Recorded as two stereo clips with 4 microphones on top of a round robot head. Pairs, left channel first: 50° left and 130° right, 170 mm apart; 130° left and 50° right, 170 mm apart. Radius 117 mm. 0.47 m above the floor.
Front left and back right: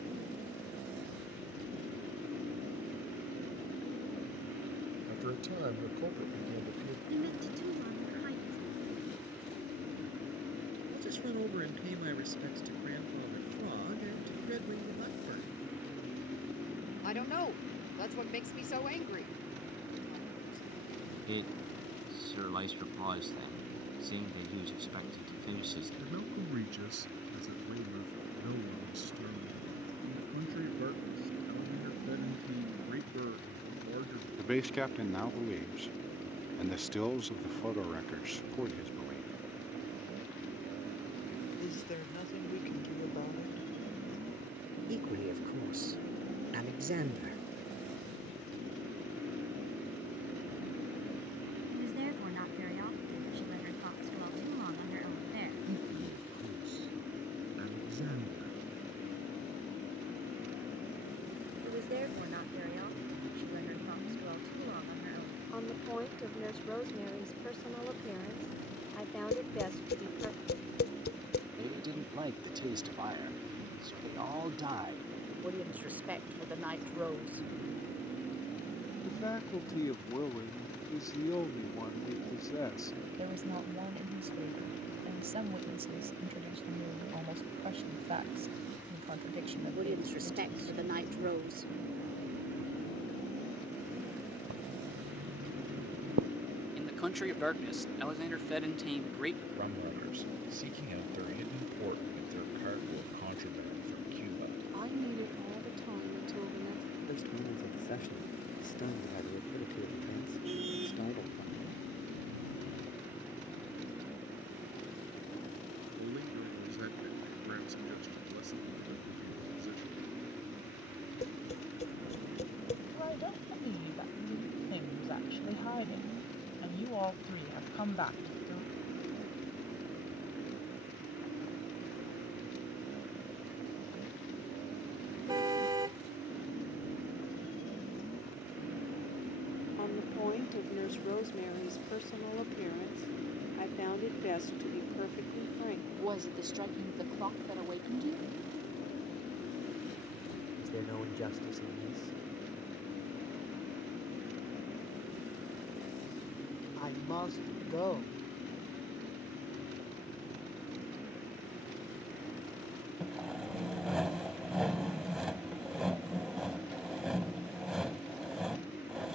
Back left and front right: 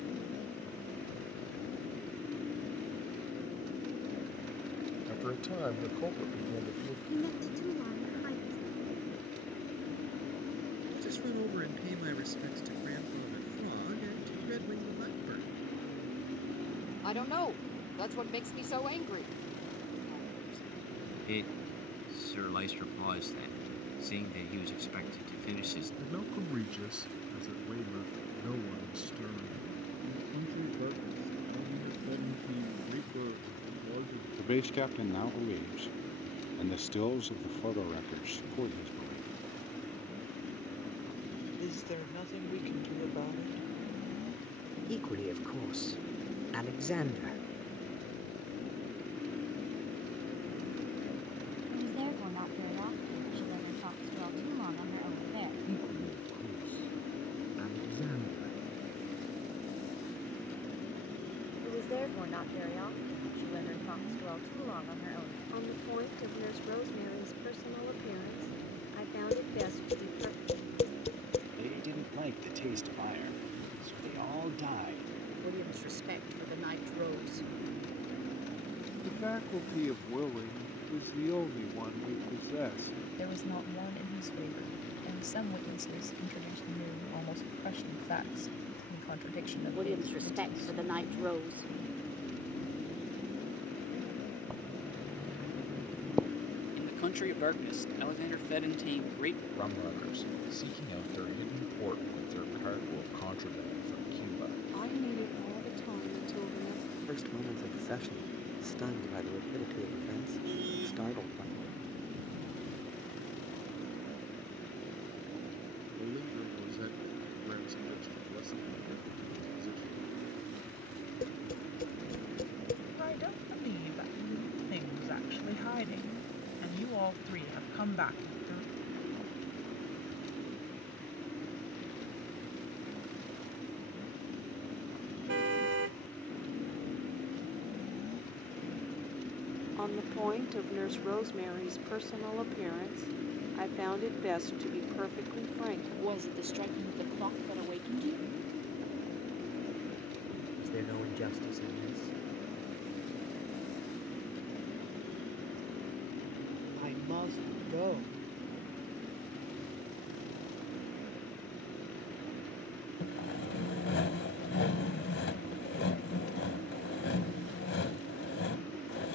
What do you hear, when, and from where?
5.0 s a man speaking: 145° right
7.1 s a woman speaking: 155° right
10.9 s a man speaking: 85° right
17.0 s a woman speaking: 75° left
21.3 s a man speaking: 165° left
26.0 s a man speaking: 135° right
30.0 s a man speaking: 100° right
34.4 s a man speaking: 140° left
41.6 s a woman speaking: 85° left
44.9 s a man speaking: 145° right
51.7 s a woman speaking: 110° right
55.7 s a man speaking: 150° right
61.6 s a woman speaking: 155° right
65.5 s a woman speaking: 135° left
69.3 s tapping: 75° left
71.6 s a man speaking: 70° right
75.4 s a woman speaking: 50° right
79.0 s a man speaking: 75° left
83.2 s a woman speaking: 175° left
89.7 s a woman speaking: 130° right
94.5 s writing: 135° right
96.8 s a man speaking: 140° left
99.5 s a man speaking: 165° right
104.7 s a woman speaking: straight behind
107.1 s a man speaking: 45° left
110.4 s a car horn: 75° right
116.0 s a man speaking: 115° right
121.2 s tapping: 100° left
122.9 s a woman speaking: 115° left
135.3 s a car horn: 60° right
139.8 s a woman speaking: 35° left
146.0 s a woman speaking: 80° right
150.6 s a man speaking: 115° left
156.8 s a man speaking: 15° right
163.0 s sawing: 145° left